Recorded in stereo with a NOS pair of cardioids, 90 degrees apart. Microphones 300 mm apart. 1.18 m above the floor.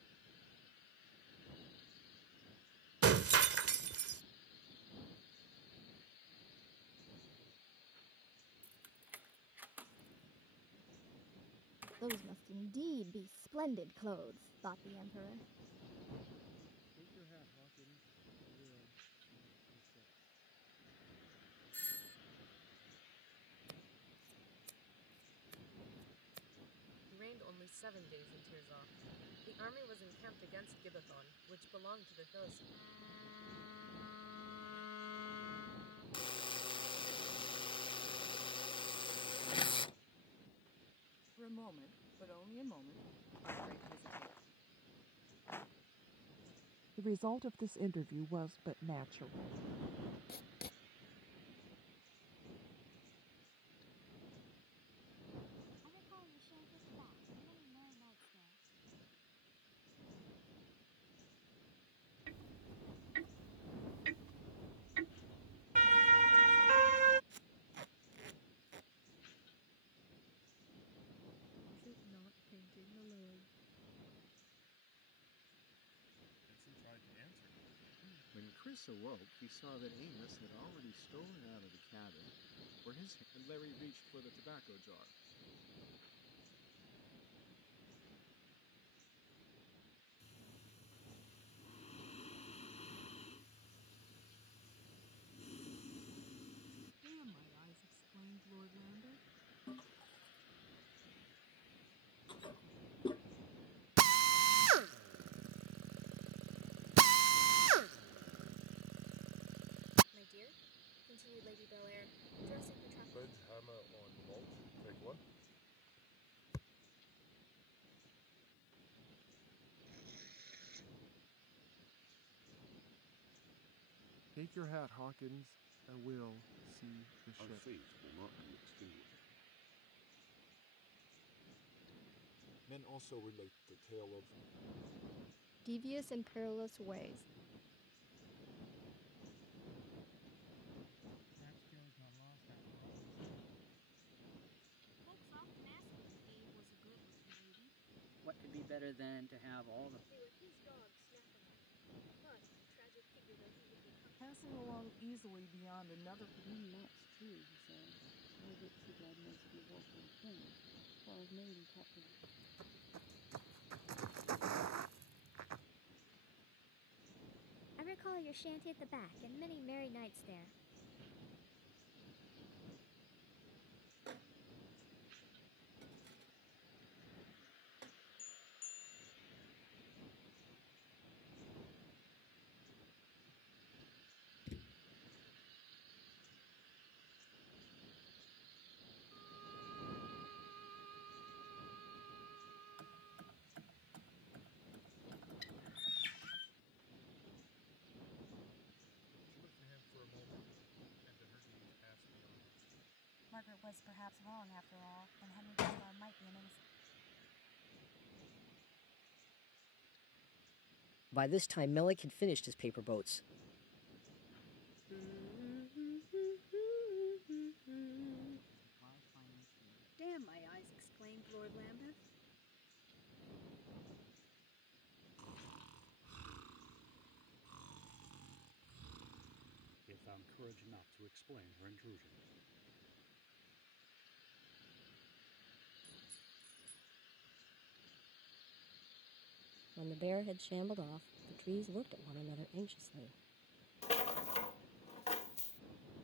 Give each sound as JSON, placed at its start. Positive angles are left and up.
{"t": 3.0, "sound": "breaking glass", "azimuth_deg": -45}
{"t": 8.6, "sound": "keys jangling", "azimuth_deg": -5}
{"t": 12.0, "sound": "a woman speaking", "azimuth_deg": -10}
{"t": 17.0, "sound": "a man speaking", "azimuth_deg": 5}
{"t": 21.7, "sound": "a doorbell", "azimuth_deg": 5}
{"t": 23.7, "sound": "scissors", "azimuth_deg": -35}
{"t": 27.1, "sound": "a woman speaking", "azimuth_deg": -45}
{"t": 32.7, "sound": "a violin", "azimuth_deg": 55}
{"t": 36.1, "sound": "a buzzer", "azimuth_deg": 15}
{"t": 41.4, "sound": "a woman speaking", "azimuth_deg": 5}
{"t": 43.4, "sound": "footsteps", "azimuth_deg": 5}
{"t": 47.0, "sound": "a woman speaking", "azimuth_deg": -15}
{"t": 50.3, "sound": "writing", "azimuth_deg": 30}
{"t": 55.8, "sound": "a woman speaking", "azimuth_deg": -15}
{"t": 62.3, "sound": "ticking", "azimuth_deg": -60}
{"t": 65.8, "sound": "a siren", "azimuth_deg": -25}
{"t": 67.3, "sound": "tape being pulled", "azimuth_deg": -35}
{"t": 71.7, "sound": "a woman speaking", "azimuth_deg": 10}
{"t": 76.5, "sound": "a man speaking", "azimuth_deg": 30}
{"t": 78.3, "sound": "a man speaking", "azimuth_deg": 45}
{"t": 83.3, "sound": "a man speaking", "azimuth_deg": 50}
{"t": 90.2, "sound": "breathing", "azimuth_deg": 20}
{"t": 97.0, "sound": "a woman speaking", "azimuth_deg": -15}
{"t": 99.7, "sound": "a toilet flushing", "azimuth_deg": 15}
{"t": 104.0, "sound": "a drill", "azimuth_deg": -55}
{"t": 110.1, "sound": "a woman speaking", "azimuth_deg": -30}
{"t": 113.2, "sound": "hammering", "azimuth_deg": 10}
{"t": 119.9, "sound": "tearing paper", "azimuth_deg": -30}
{"t": 124.4, "sound": "a man speaking", "azimuth_deg": -55}
{"t": 127.4, "sound": "a man speaking", "azimuth_deg": -65}
{"t": 132.7, "sound": "a man speaking", "azimuth_deg": 20}
{"t": 135.7, "sound": "a woman speaking", "azimuth_deg": 0}
{"t": 141.4, "sound": "a man speaking", "azimuth_deg": 35}
{"t": 145.1, "sound": "a woman speaking", "azimuth_deg": -40}
{"t": 148.2, "sound": "a man speaking", "azimuth_deg": -40}
{"t": 150.1, "sound": "a woman speaking", "azimuth_deg": 30}
{"t": 154.2, "sound": "a woman speaking", "azimuth_deg": 5}
{"t": 156.4, "sound": "a woman speaking", "azimuth_deg": 20}
{"t": 162.2, "sound": "footsteps", "azimuth_deg": -60}
{"t": 167.8, "sound": "a woman speaking", "azimuth_deg": 35}
{"t": 174.1, "sound": "a microwave", "azimuth_deg": -35}
{"t": 178.2, "sound": "a bell", "azimuth_deg": 50}
{"t": 184.5, "sound": "a thud", "azimuth_deg": 35}
{"t": 189.1, "sound": "a violin", "azimuth_deg": -55}
{"t": 192.8, "sound": "keys jangling", "azimuth_deg": -45}
{"t": 195.4, "sound": "a bird", "azimuth_deg": 35}
{"t": 199.3, "sound": "a man speaking", "azimuth_deg": 40}
{"t": 203.3, "sound": "a woman speaking", "azimuth_deg": 10}
{"t": 205.6, "sound": "a gunshot", "azimuth_deg": 65}
{"t": 211.1, "sound": "a man speaking", "azimuth_deg": 25}
{"t": 214.9, "sound": "singing", "azimuth_deg": 35}
{"t": 218.5, "sound": "a man speaking", "azimuth_deg": 50}
{"t": 220.0, "sound": "a woman speaking", "azimuth_deg": 40}
{"t": 225.2, "sound": "snoring", "azimuth_deg": -50}
{"t": 229.9, "sound": "a man speaking", "azimuth_deg": -30}
{"t": 235.8, "sound": "a bicycle bell", "azimuth_deg": -25}
{"t": 239.8, "sound": "a woman speaking", "azimuth_deg": -20}
{"t": 243.8, "sound": "a rattle", "azimuth_deg": 20}